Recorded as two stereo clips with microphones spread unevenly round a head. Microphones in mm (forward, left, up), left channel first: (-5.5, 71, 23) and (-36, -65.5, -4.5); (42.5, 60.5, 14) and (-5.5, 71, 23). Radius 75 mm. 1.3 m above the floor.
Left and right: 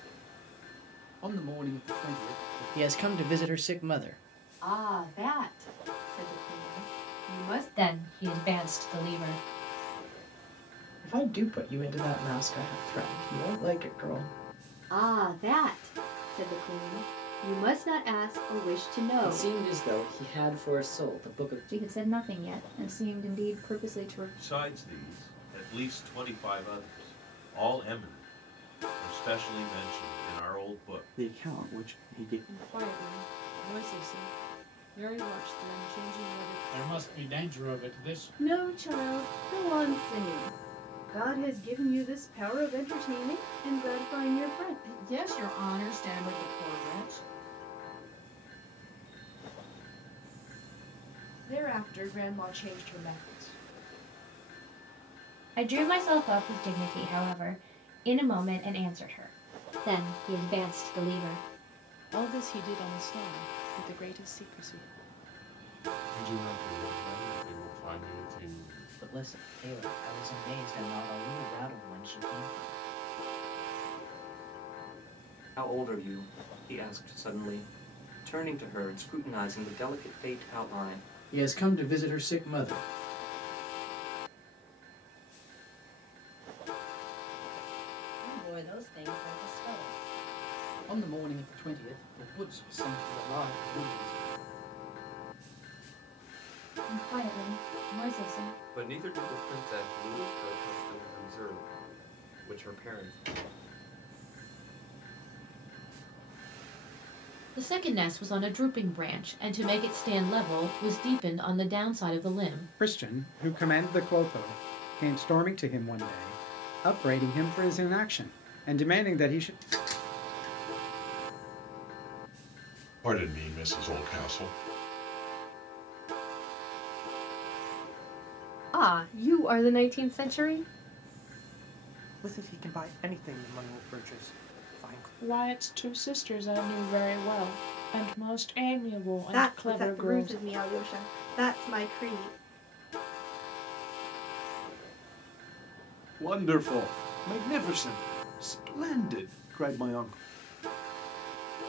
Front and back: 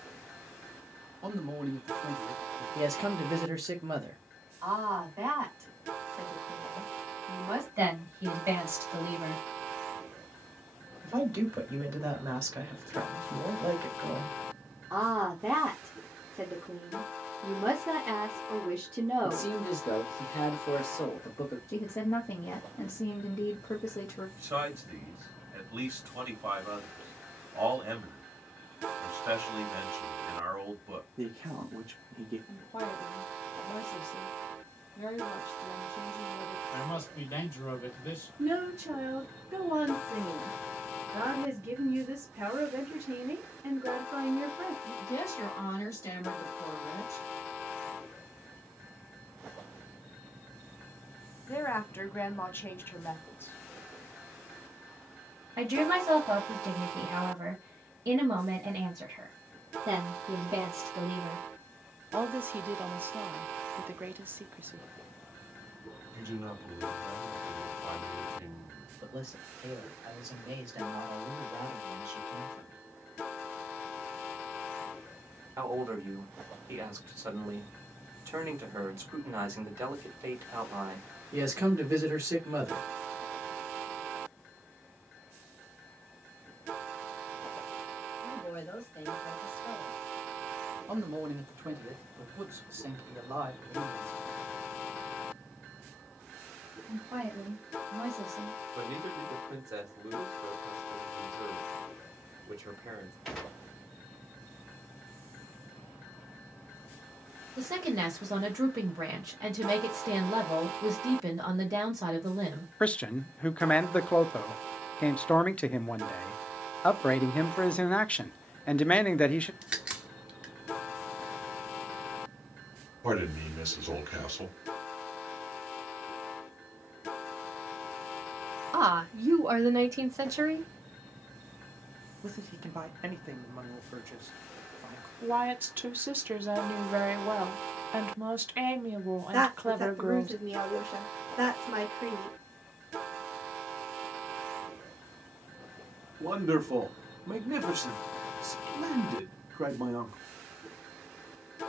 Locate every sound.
1.2 s a man speaking: straight behind, 1.1 m
2.8 s a man speaking: 140° right, 0.5 m
4.6 s a woman speaking: 155° left, 2.5 m
7.8 s a woman speaking: 145° left, 2 m
11.0 s a woman speaking: 155° left, 2.5 m
14.9 s a woman speaking: 125° right, 0.6 m
19.2 s a man speaking: 55° right, 0.9 m
21.7 s a woman speaking: 40° right, 0.6 m
24.4 s a man speaking: 150° left, 2 m
31.2 s a man speaking: 150° right, 0.7 m
32.5 s a woman speaking: 55° right, 0.9 m
36.7 s a man speaking: 50° right, 1.3 m
38.4 s a woman speaking: 155° left, 1.4 m
44.8 s a woman speaking: 30° right, 1.2 m
51.5 s a woman speaking: 30° left, 0.9 m
55.6 s a woman speaking: 155° right, 1.0 m
59.9 s a woman speaking: 165° right, 0.7 m
62.1 s a woman speaking: 115° left, 0.5 m
66.1 s a man speaking: 150° left, 2 m
69.0 s a man speaking: 175° left, 1.7 m
75.6 s a man speaking: 155° left, 1.7 m
81.3 s a man speaking: 145° left, 1.2 m
88.2 s a woman speaking: 50° right, 1.4 m
90.9 s a man speaking: 135° left, 1.9 m
96.9 s a woman speaking: 160° left, 1.1 m
98.8 s a man speaking: straight behind, 1.3 m
103.2 s a gunshot: 110° right, 1.1 m
107.6 s a woman speaking: 160° right, 1.0 m
112.8 s a man speaking: 45° left, 0.5 m
119.6 s a crack: 120° left, 0.8 m
123.0 s a man speaking: 165° left, 2 m
128.7 s a woman speaking: 155° left, 0.6 m
132.2 s a man speaking: 160° right, 0.7 m
135.2 s a woman speaking: 120° left, 0.6 m
139.3 s a woman speaking: 165° left, 1.0 m
146.2 s a man speaking: 175° left, 0.7 m